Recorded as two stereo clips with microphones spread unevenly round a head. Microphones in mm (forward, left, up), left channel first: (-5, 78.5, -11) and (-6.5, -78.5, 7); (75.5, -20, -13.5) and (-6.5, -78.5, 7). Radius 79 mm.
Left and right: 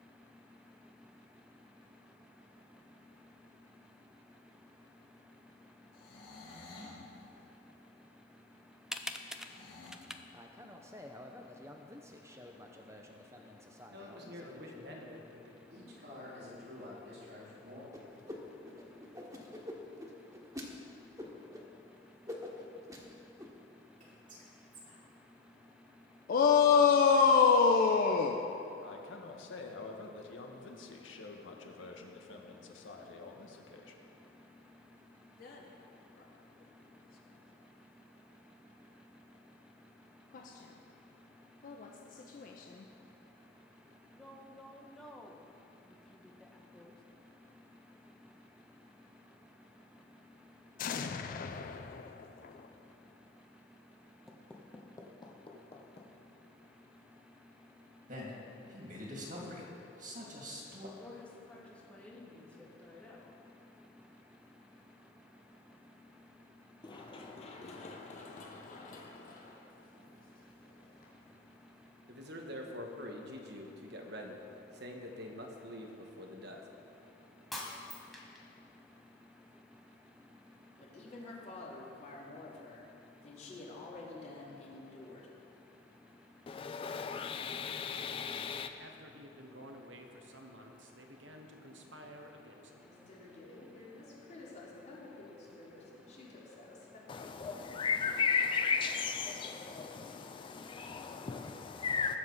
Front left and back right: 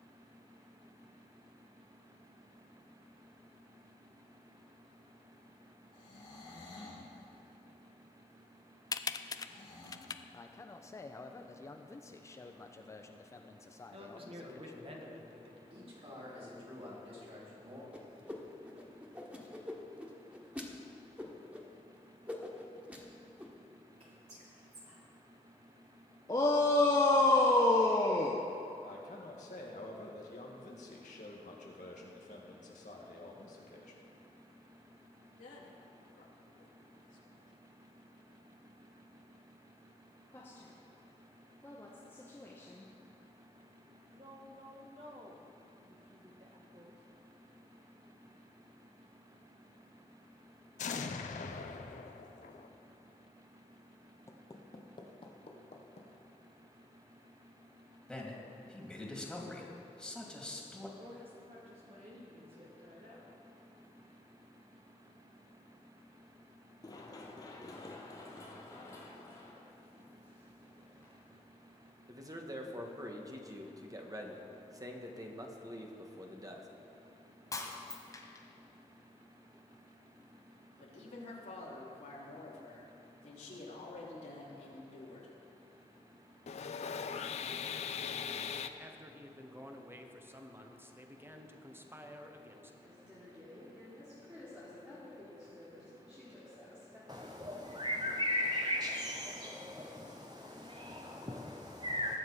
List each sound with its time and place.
5.9 s snoring: 95° left, 5.5 m
8.9 s typing on a keyboard: 15° right, 0.6 m
10.3 s a man speaking: 30° right, 0.7 m
13.9 s a man speaking: 115° right, 2 m
15.7 s a man speaking: 115° right, 4.5 m
17.9 s a whoosh: 110° right, 1.4 m
24.0 s whispering: 135° right, 5 m
26.3 s a shout: 105° left, 0.7 m
28.8 s a man speaking: 75° left, 1.6 m
35.4 s a woman speaking: 50° left, 2.5 m
40.3 s a woman speaking: 115° left, 0.9 m
44.1 s a woman speaking: straight behind, 1.4 m
50.8 s an explosion: 50° left, 0.7 m
54.3 s footsteps: 15° right, 1.8 m; by 56.1 s 40° left, 3 m
58.1 s a man speaking: 50° right, 2.5 m
61.0 s a woman speaking: 175° left, 2.5 m
66.8 s running footsteps: 50° left, 1.8 m; by 71.9 s 120° left, 4 m
72.1 s a man speaking: 95° right, 1.5 m
77.5 s breaking glass: 10° right, 1.8 m
80.8 s a man speaking: 40° left, 3 m
86.5 s sawing: 30° left, 0.6 m
88.8 s a man speaking: 75° right, 1.4 m
92.8 s a woman speaking: 140° left, 3.5 m
97.1 s a bird: 150° left, 0.7 m